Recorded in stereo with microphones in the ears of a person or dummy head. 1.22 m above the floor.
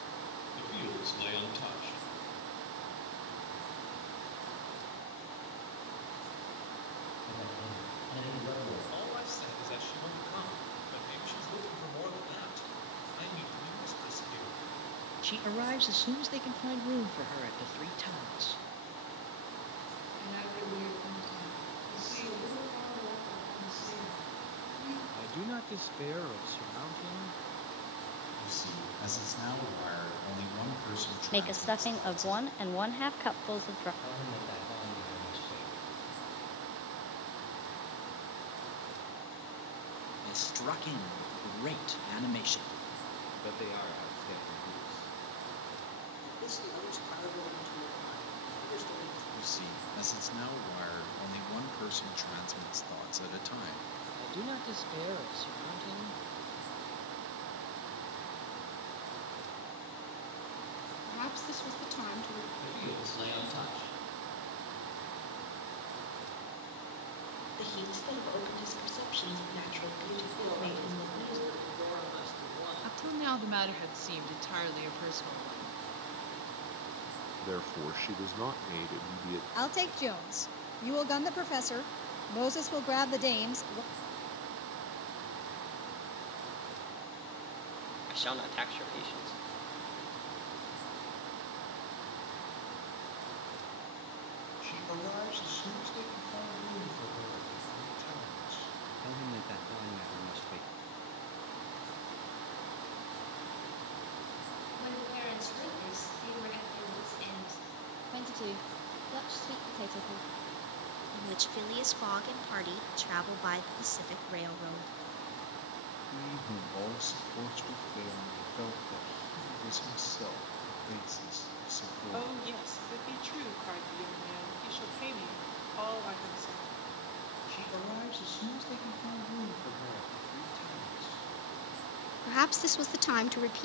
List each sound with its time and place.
0.6 s a man speaking: 55° left (ahead or behind), 8 m
7.3 s a man speaking: 45° left (ahead or behind), 6.5 m
8.9 s a man speaking: 60° left (ahead or behind), 5.5 m
15.2 s a man speaking: 40° right (ahead or behind), 1.8 m
20.2 s a woman speaking: 50° right (ahead or behind), 7.5 m
25.1 s a man speaking: 15° right (ahead or behind), 0.7 m
28.4 s a man speaking: 75° left (ahead or behind), 7.5 m
31.3 s a woman speaking: 5° left (ahead or behind), 0.5 m
34.0 s a man speaking: 25° left (ahead or behind), 5.5 m
40.2 s a man speaking: 65° left (ahead or behind), 1.7 m
43.3 s a man speaking: 45° left (ahead or behind), 2.5 m
46.2 s a man speaking: 60° left (ahead or behind), 4.5 m
49.3 s a man speaking: 70° left (ahead or behind), 1.9 m
54.1 s a man speaking: 25° right (ahead or behind), 1.2 m
61.1 s a woman speaking: 35° left (ahead or behind), 3 m
62.6 s a man speaking: 85° left, 9.5 m
67.6 s a woman speaking: 65° left (ahead or behind), 6 m
70.4 s a woman speaking: 75° right (ahead or behind), 3 m
72.8 s a woman speaking: 75° right (ahead or behind), 2.0 m
77.4 s a man speaking: 15° right (ahead or behind), 0.5 m
79.5 s a woman speaking: 10° left (ahead or behind), 0.5 m
88.1 s a man speaking: centre (ahead or behind), 3 m
94.6 s a man speaking: 40° left (ahead or behind), 5.5 m
99.0 s a man speaking: 55° right (ahead or behind), 0.6 m
104.8 s a woman speaking: 55° left (ahead or behind), 10 m
108.1 s a woman speaking: 25° right (ahead or behind), 1.5 m
111.1 s a woman speaking: 60° right (ahead or behind), 1.2 m
116.1 s a man speaking: 30° left (ahead or behind), 2.5 m
122.1 s a woman speaking: 5° right (ahead or behind), 3.5 m
127.5 s a man speaking: 60° left (ahead or behind), 3 m
132.3 s a woman speaking: 70° left (ahead or behind), 0.8 m